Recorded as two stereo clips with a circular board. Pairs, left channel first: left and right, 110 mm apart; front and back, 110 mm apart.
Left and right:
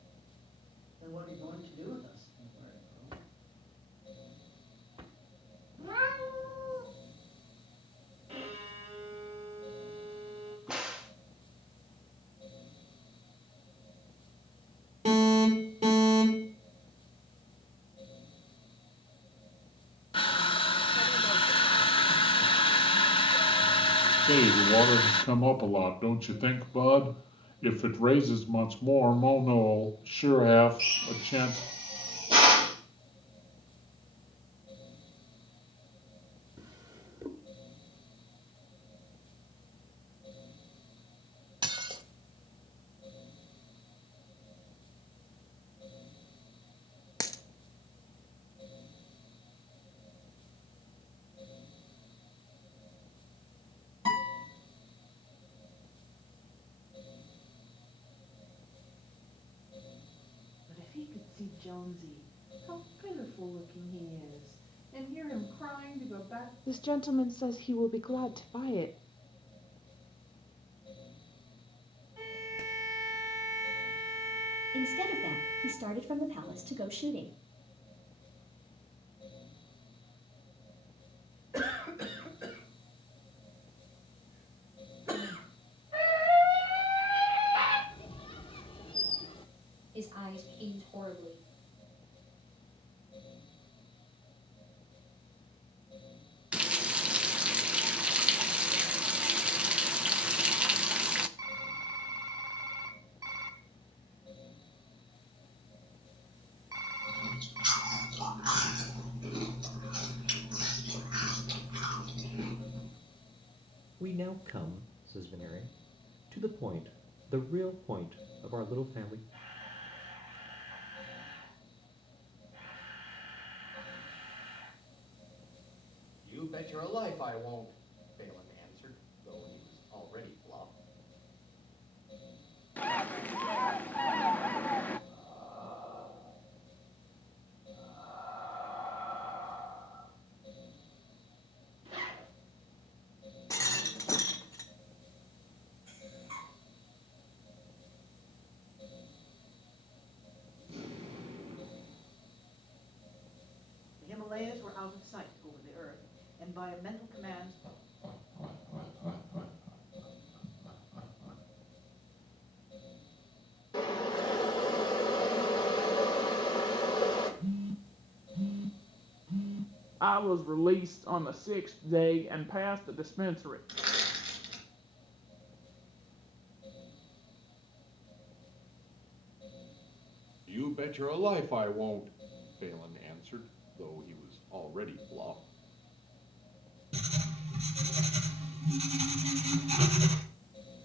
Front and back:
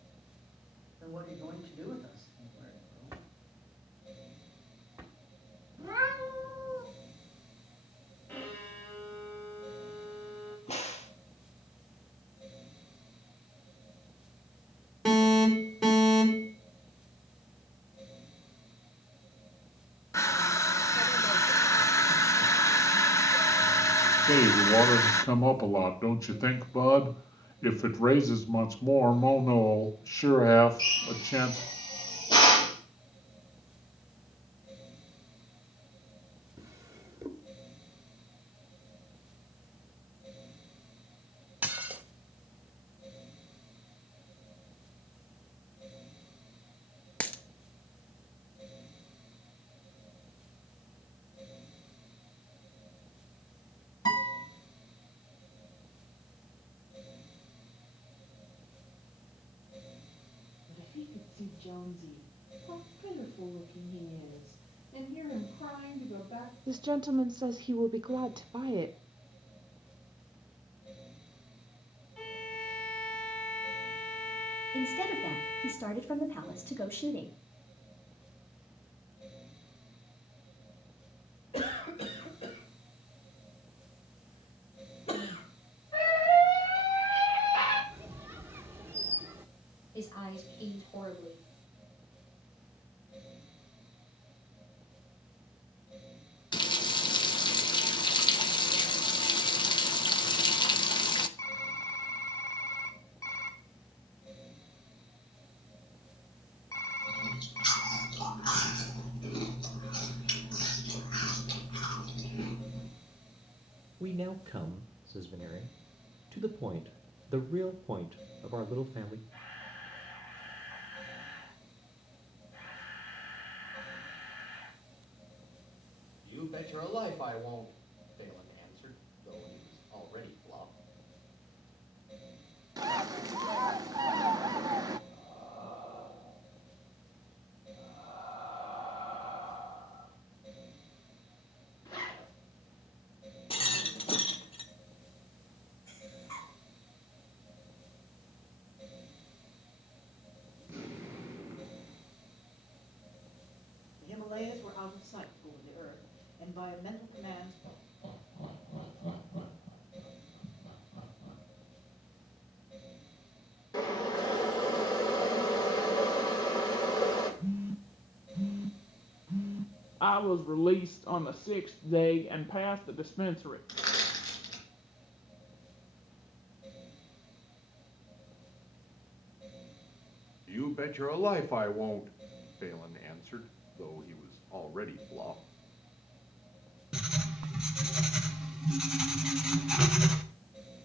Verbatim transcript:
then what are you going to do with us? Hey, the water has come up a lot, don't you think, Bud? If it raises much more, Mona will sure have a chance. Jonesy, how pitiful looking he is, and hear him crying to go back. This gentleman says he will be glad to buy it. Instead of that, he started from the palace to go shooting. His eyes pained horribly. We now come, says Venere, to the point, the real point of our little family. You bet your life I won't, Balin answered, though he was already bluffed. The Himalayas were out of sight over the earth, and by a mental command, I was released on the sixth day and passed the dispensary. You bet your life I won't, Balin answered, though he was already bluffed.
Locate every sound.
1.0 s a man speaking: 95° right, 6 m
3.1 s a drawer: 115° right, 1.6 m
5.8 s a cat meowing: 120° right, 2.5 m
8.3 s a violin: 70° right, 3 m
10.7 s a crack: 5° right, 1.5 m
15.1 s an alarm: 90° right, 5.5 m
20.1 s crushing: 60° left, 0.6 m
24.2 s a man speaking: 60° left, 1.7 m
30.8 s a drill: 50° right, 4.5 m
36.6 s a drawer: 130° right, 1.3 m
41.6 s dishes clattering: 110° right, 0.6 m
47.2 s a dropped coin: 70° left, 0.7 m
54.0 s a guitar: 55° right, 8.5 m
60.7 s a woman speaking: 5° right, 4.5 m
66.7 s a woman speaking: 130° left, 0.7 m
72.2 s a violin: 80° right, 1.1 m
74.7 s a woman speaking: 70° right, 2.5 m
81.5 s a cough: 30° right, 4.5 m
85.9 s a scream: 55° right, 7.5 m
87.9 s a squeak: 115° left, 0.8 m
89.9 s a woman speaking: 60° right, 6.5 m
96.5 s a running tap: 15° right, 0.7 m
101.4 s typing on a keyboard: 45° right, 1.6 m
107.1 s chewing: 45° right, 4 m
114.0 s a man speaking: 120° right, 1.2 m
119.3 s a camera shutter: 75° right, 4.5 m
126.2 s a man speaking: 40° left, 3.5 m
132.8 s a bird: 155° left, 0.5 m
135.1 s breathing: 15° left, 6 m
141.8 s a zipper: 60° right, 7.5 m
143.5 s a rattle: 30° left, 1.1 m
145.9 s breathing: 65° right, 5 m
150.6 s an explosion: 110° right, 4 m
154.0 s a man speaking: 15° right, 4 m
157.6 s laughter: straight ahead, 6 m
163.7 s boiling: 45° left, 2.5 m
167.4 s a phone buzzing: 110° right, 1.0 m
170.0 s a woman speaking: 35° right, 0.7 m
173.7 s crushing: 50° right, 4 m
180.5 s a man speaking: 70° right, 1.6 m
186.9 s writing: 100° right, 1.3 m